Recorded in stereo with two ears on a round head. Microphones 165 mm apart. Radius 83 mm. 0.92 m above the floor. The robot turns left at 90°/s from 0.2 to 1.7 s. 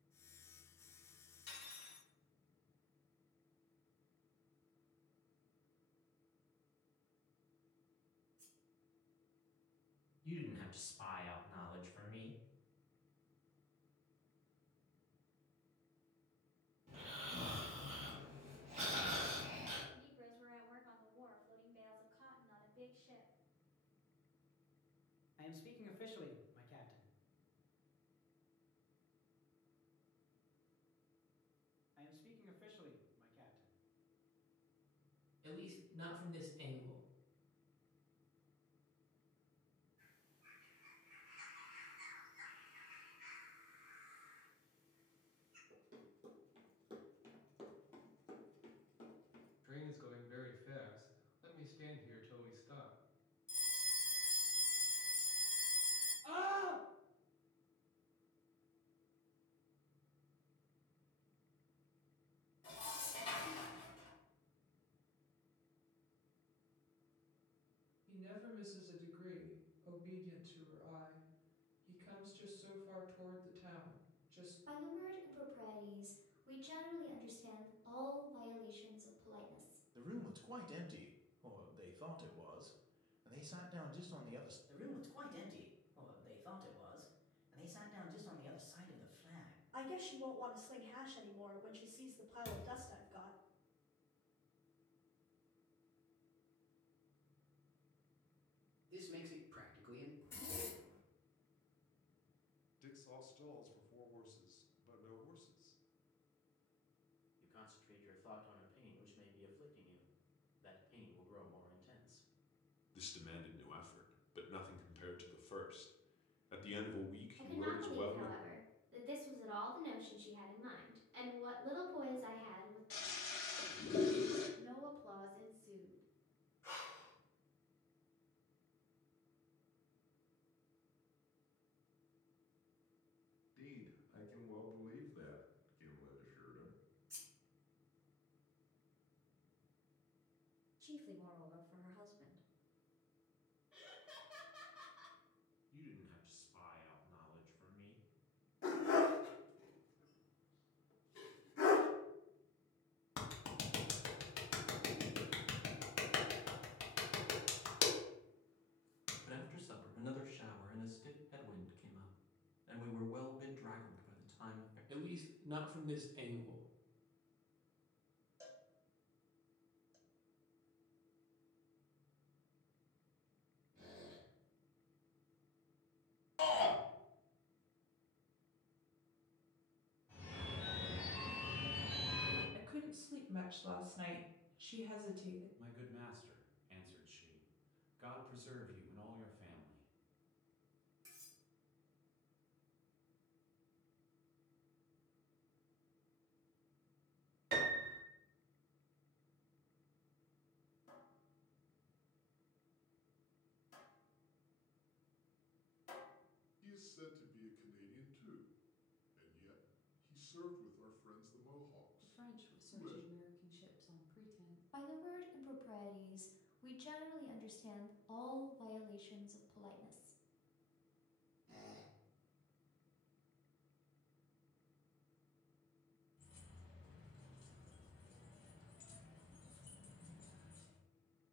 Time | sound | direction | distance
1.5 | cutlery clinking | 60° left (ahead or behind) | 1.2 m
8.4 | scissors | 40° right (ahead or behind) | 1.4 m
10.2 | a man speaking | 65° left (ahead or behind) | 1.7 m
16.9 | snoring | 40° right (ahead or behind) | 0.9 m
19.9 | a woman speaking | 40° right (ahead or behind) | 1.7 m
25.4 | a man speaking | 50° left (ahead or behind) | 0.7 m
32.0 | a man speaking | 5° right (ahead or behind) | 0.8 m
35.4 | a man speaking | 65° right (ahead or behind) | 2.0 m
40.0 | a bird | 50° right (ahead or behind) | 1.8 m
45.7 | running footsteps | 50° right (ahead or behind) | 1.5 m
49.6 | a man speaking | 20° left (ahead or behind) | 1.4 m
53.5 | a bell | 5° right (ahead or behind) | 1.0 m
56.2 | a scream | 35° right (ahead or behind) | 0.7 m
62.6 | dishes clattering | 30° left (ahead or behind) | 1.1 m
68.1 | a woman speaking | 35° right (ahead or behind) | 1.8 m
74.7 | a woman speaking | 55° right (ahead or behind) | 1.9 m
80.0 | a man speaking | 25° right (ahead or behind) | 0.5 m
84.7 | a man speaking | 10° right (ahead or behind) | 1.2 m
89.7 | a woman speaking | 45° right (ahead or behind) | 1.9 m
92.5 | a thud | 35° left (ahead or behind) | 1.2 m
98.9 | a man speaking | 65° right (ahead or behind) | 1.8 m
100.2 | a zipper | 15° left (ahead or behind) | 1.1 m
102.8 | a man speaking | 45° left (ahead or behind) | 0.6 m
107.4 | a man speaking | 50° left (ahead or behind) | 1.4 m
113.0 | a man speaking | 30° left (ahead or behind) | 0.5 m
117.4 | a woman speaking | 60° right (ahead or behind) | 1.5 m
122.9 | a toilet flushing | 80° left | 1.3 m
124.6 | a woman speaking | 15° right (ahead or behind) | 0.8 m
126.6 | breathing | 15° left (ahead or behind) | 0.9 m
133.6 | a man speaking | 65° left (ahead or behind) | 1.1 m
137.1 | scissors | 15° right (ahead or behind) | 1.3 m
140.8 | a woman speaking | 20° right (ahead or behind) | 0.9 m
143.7 | laughter | 5° right (ahead or behind) | 0.7 m
145.7 | a man speaking | 25° left (ahead or behind) | 1.0 m
148.6 | a dog barking | 70° left (ahead or behind) | 0.8 m
153.2 | a clap | 85° left | 0.7 m
159.3 | a man speaking | 60° left (ahead or behind) | 1.1 m
164.9 | a man speaking | 25° right (ahead or behind) | 0.5 m
168.4 | a cowbell | 15° right (ahead or behind) | 0.6 m
173.8 | a squeak | 45° right (ahead or behind) | 1.7 m
176.4 | a shout | 65° left (ahead or behind) | 0.7 m
180.1 | a phone ringing | 10° left (ahead or behind) | 1.3 m
182.5 | a woman speaking | 25° right (ahead or behind) | 1.0 m
185.6 | a man speaking | 35° right (ahead or behind) | 0.8 m
191.1 | cutlery clinking | 20° right (ahead or behind) | 1.2 m
197.5 | a piano | 50° right (ahead or behind) | 0.7 m
200.9 | a cupboard door | 40° left (ahead or behind) | 0.8 m
206.6 | a man speaking | 50° left (ahead or behind) | 0.9 m
212.0 | a woman speaking | 15° left (ahead or behind) | 0.6 m
214.7 | a woman speaking | 25° left (ahead or behind) | 0.7 m
221.5 | a squeak | 55° right (ahead or behind) | 1.4 m
226.2 | keys jangling | 50° left (ahead or behind) | 1.0 m